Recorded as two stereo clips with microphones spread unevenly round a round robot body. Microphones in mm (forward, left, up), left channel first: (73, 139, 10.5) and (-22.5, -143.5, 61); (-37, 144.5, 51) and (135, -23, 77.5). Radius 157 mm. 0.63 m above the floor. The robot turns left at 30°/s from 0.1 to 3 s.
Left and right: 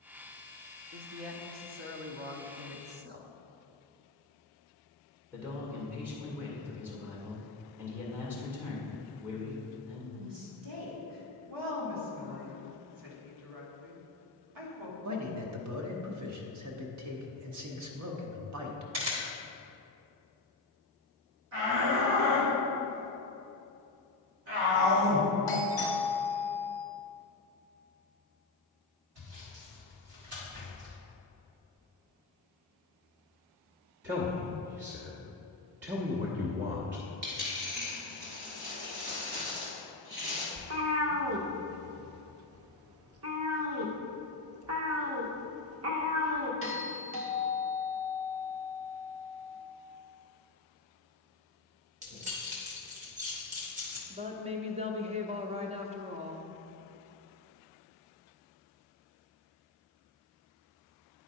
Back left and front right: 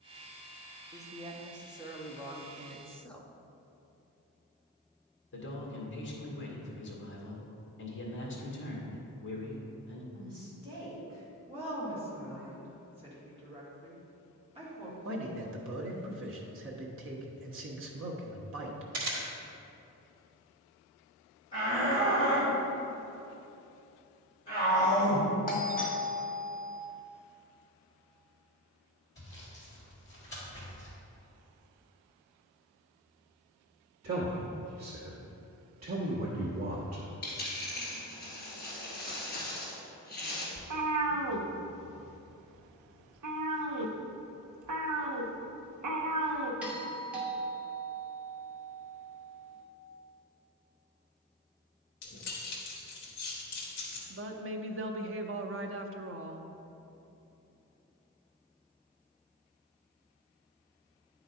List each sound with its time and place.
0.9 s a man speaking: 90° right, 0.9 m; by 3.3 s 155° right, 0.9 m
5.3 s a man speaking: 165° left, 1.9 m
10.1 s a woman speaking: 115° right, 2.5 m
11.5 s a woman speaking: 115° right, 1.8 m
15.1 s a man speaking: 75° right, 1.1 m
18.9 s a camera shutter: 60° right, 1.6 m
21.5 s a shout: 155° right, 2.5 m
25.5 s a doorbell: 135° left, 1.6 m
29.1 s sawing: 150° right, 2.5 m
34.0 s a man speaking: 55° right, 1.1 m
37.2 s a dropped coin: 165° right, 2.5 m
40.5 s a cat meowing: 65° right, 0.8 m
46.6 s a doorbell: 135° right, 1.2 m
52.0 s keys jangling: straight behind, 1.3 m
54.1 s a woman speaking: 35° right, 0.7 m